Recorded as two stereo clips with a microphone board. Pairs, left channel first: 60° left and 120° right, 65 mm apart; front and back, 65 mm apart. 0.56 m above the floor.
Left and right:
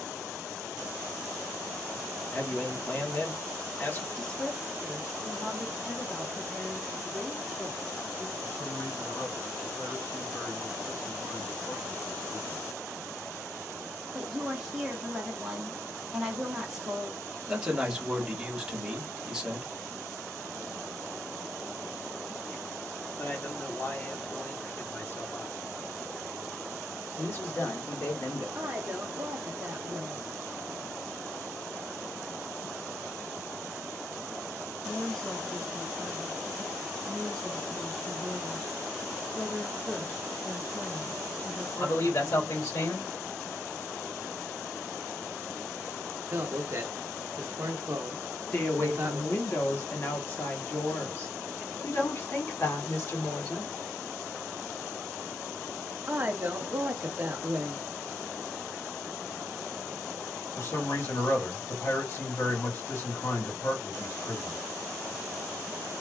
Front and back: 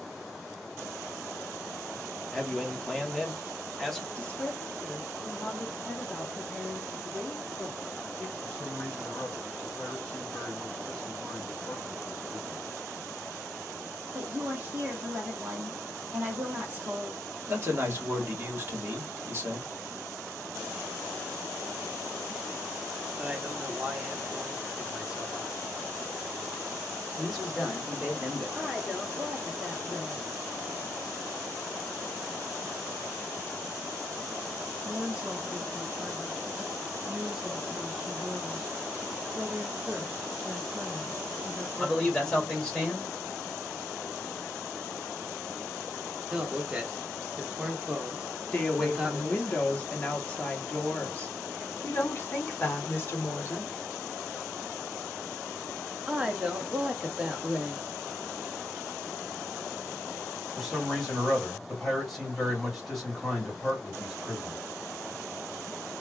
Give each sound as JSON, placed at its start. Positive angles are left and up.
{"t": 2.3, "sound": "a man speaking", "azimuth_deg": 80, "distance_m": 0.9}
{"t": 4.2, "sound": "a woman speaking", "azimuth_deg": 20, "distance_m": 1.0}
{"t": 8.4, "sound": "a man speaking", "azimuth_deg": 65, "distance_m": 2.0}
{"t": 14.2, "sound": "a woman speaking", "azimuth_deg": 170, "distance_m": 1.0}
{"t": 17.5, "sound": "a woman speaking", "azimuth_deg": 170, "distance_m": 1.4}
{"t": 23.2, "sound": "a man speaking", "azimuth_deg": 110, "distance_m": 0.9}
{"t": 27.2, "sound": "a man speaking", "azimuth_deg": 85, "distance_m": 1.7}
{"t": 28.6, "sound": "a woman speaking", "azimuth_deg": -105, "distance_m": 1.1}
{"t": 34.9, "sound": "a woman speaking", "azimuth_deg": 115, "distance_m": 0.6}
{"t": 41.8, "sound": "a man speaking", "azimuth_deg": 75, "distance_m": 2.0}
{"t": 46.3, "sound": "a man speaking", "azimuth_deg": -115, "distance_m": 0.9}
{"t": 48.5, "sound": "a woman speaking", "azimuth_deg": 50, "distance_m": 1.0}
{"t": 51.8, "sound": "a woman speaking", "azimuth_deg": 40, "distance_m": 1.3}
{"t": 56.1, "sound": "a woman speaking", "azimuth_deg": -120, "distance_m": 0.8}
{"t": 60.5, "sound": "a man speaking", "azimuth_deg": 85, "distance_m": 2.5}